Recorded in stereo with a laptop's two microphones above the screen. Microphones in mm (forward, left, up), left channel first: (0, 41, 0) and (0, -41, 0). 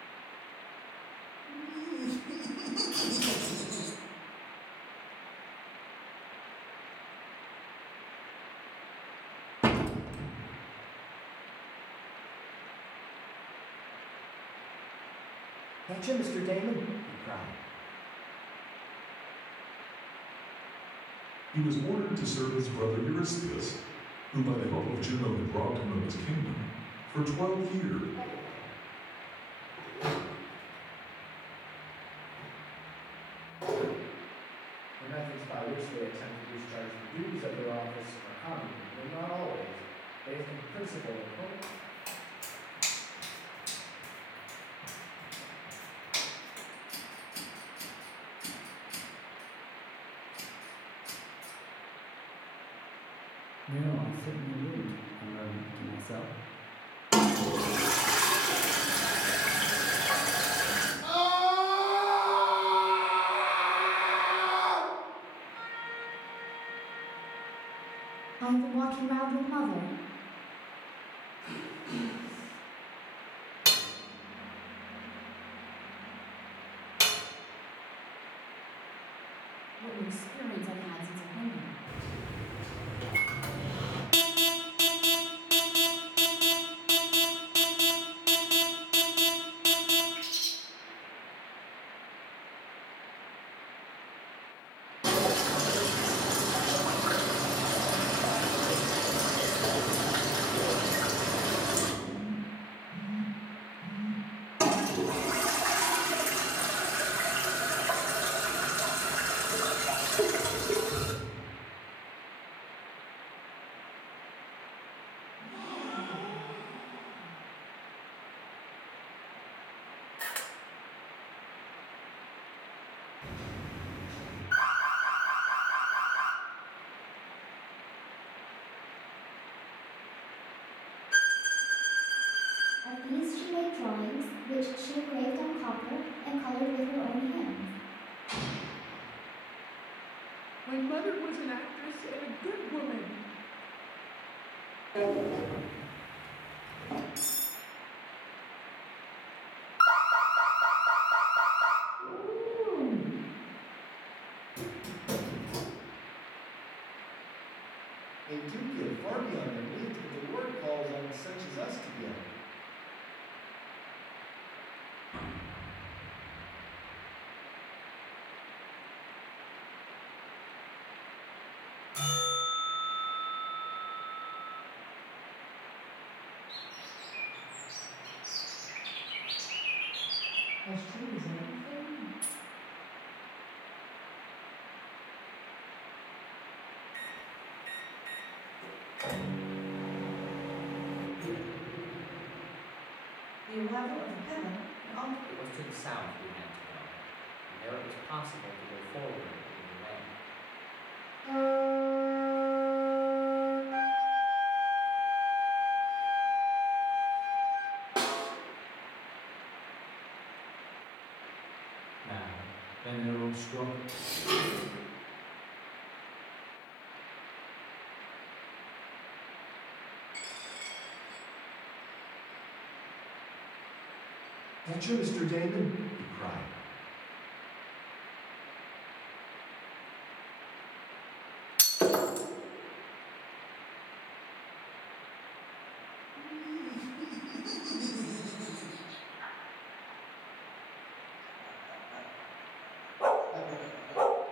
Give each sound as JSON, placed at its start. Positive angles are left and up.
{"t": 1.5, "sound": "laughter", "side_deg": -30, "distance_m": 0.9}
{"t": 2.9, "sound": "scissors", "side_deg": 15, "distance_m": 1.1}
{"t": 9.6, "sound": "a door slam", "side_deg": -30, "distance_m": 0.5}
{"t": 15.9, "sound": "a man speaking", "side_deg": -30, "distance_m": 0.5}
{"t": 21.5, "sound": "a man speaking", "side_deg": -35, "distance_m": 1.4}
{"t": 28.2, "sound": "a drawer", "side_deg": -20, "distance_m": 1.4}
{"t": 35.0, "sound": "a man speaking", "side_deg": -5, "distance_m": 0.9}
{"t": 41.6, "sound": "footsteps", "side_deg": -30, "distance_m": 1.2}
{"t": 46.7, "sound": "scissors", "side_deg": -40, "distance_m": 1.9}
{"t": 53.7, "sound": "a man speaking", "side_deg": 20, "distance_m": 0.5}
{"t": 57.1, "sound": "a toilet flushing", "side_deg": -5, "distance_m": 0.8}
{"t": 61.0, "sound": "a scream", "side_deg": 10, "distance_m": 1.0}
{"t": 65.5, "sound": "a trumpet", "side_deg": -10, "distance_m": 0.8}
{"t": 68.4, "sound": "a woman speaking", "side_deg": 35, "distance_m": 0.8}
{"t": 71.4, "sound": "throat clearing", "side_deg": -5, "distance_m": 1.2}
{"t": 73.7, "sound": "hammering", "side_deg": -40, "distance_m": 1.0}
{"t": 79.8, "sound": "a woman speaking", "side_deg": 25, "distance_m": 0.5}
{"t": 81.9, "sound": "a microwave", "side_deg": -30, "distance_m": 0.6}
{"t": 84.1, "sound": "an alarm", "side_deg": -35, "distance_m": 0.7}
{"t": 90.2, "sound": "a bird", "side_deg": -35, "distance_m": 0.6}
{"t": 95.0, "sound": "dripping", "side_deg": -50, "distance_m": 0.6}
{"t": 102.0, "sound": "a phone buzzing", "side_deg": -10, "distance_m": 0.7}
{"t": 104.6, "sound": "a toilet flushing", "side_deg": -25, "distance_m": 0.6}
{"t": 110.2, "sound": "a giggle", "side_deg": -10, "distance_m": 0.7}
{"t": 115.4, "sound": "a gasp", "side_deg": 5, "distance_m": 1.6}
{"t": 120.2, "sound": "a camera shutter", "side_deg": 15, "distance_m": 0.6}
{"t": 123.2, "sound": "a microwave", "side_deg": -15, "distance_m": 1.0}
{"t": 124.5, "sound": "an alarm", "side_deg": 30, "distance_m": 1.0}
{"t": 131.1, "sound": "a violin", "side_deg": -15, "distance_m": 1.7}
{"t": 132.8, "sound": "a woman speaking", "side_deg": 25, "distance_m": 1.2}
{"t": 138.3, "sound": "an explosion", "side_deg": -30, "distance_m": 1.7}
{"t": 140.7, "sound": "a woman speaking", "side_deg": 25, "distance_m": 0.5}
{"t": 144.9, "sound": "a drawer", "side_deg": 0, "distance_m": 0.6}
{"t": 147.2, "sound": "cutlery clinking", "side_deg": -35, "distance_m": 0.7}
{"t": 149.8, "sound": "an alarm", "side_deg": 60, "distance_m": 0.5}
{"t": 152.0, "sound": "a cat meowing", "side_deg": -5, "distance_m": 1.3}
{"t": 154.6, "sound": "a squeak", "side_deg": -25, "distance_m": 2.0}
{"t": 158.3, "sound": "a man speaking", "side_deg": -15, "distance_m": 1.1}
{"t": 165.1, "sound": "an explosion", "side_deg": 5, "distance_m": 1.8}
{"t": 171.9, "sound": "a bell", "side_deg": 35, "distance_m": 1.0}
{"t": 176.5, "sound": "a bird", "side_deg": 5, "distance_m": 1.8}
{"t": 180.7, "sound": "a woman speaking", "side_deg": -60, "distance_m": 0.9}
{"t": 182.2, "sound": "keys jangling", "side_deg": 65, "distance_m": 0.5}
{"t": 186.9, "sound": "a microwave", "side_deg": 40, "distance_m": 0.8}
{"t": 191.2, "sound": "cutlery clinking", "side_deg": -35, "distance_m": 1.5}
{"t": 193.5, "sound": "a woman speaking", "side_deg": -35, "distance_m": 1.2}
{"t": 195.3, "sound": "a man speaking", "side_deg": -20, "distance_m": 0.8}
{"t": 201.2, "sound": "a flute", "side_deg": -20, "distance_m": 0.5}
{"t": 203.7, "sound": "a flute", "side_deg": -45, "distance_m": 1.4}
{"t": 208.0, "sound": "a snare drum", "side_deg": -60, "distance_m": 0.6}
{"t": 212.0, "sound": "a man speaking", "side_deg": -55, "distance_m": 0.9}
{"t": 213.9, "sound": "dishes clattering", "side_deg": 0, "distance_m": 1.1}
{"t": 220.1, "sound": "a dropped coin", "side_deg": 25, "distance_m": 0.8}
{"t": 224.7, "sound": "a man speaking", "side_deg": -40, "distance_m": 1.8}
{"t": 231.6, "sound": "breaking glass", "side_deg": 20, "distance_m": 0.7}
{"t": 236.2, "sound": "laughter", "side_deg": -50, "distance_m": 1.2}
{"t": 243.0, "sound": "a dog barking", "side_deg": 15, "distance_m": 0.9}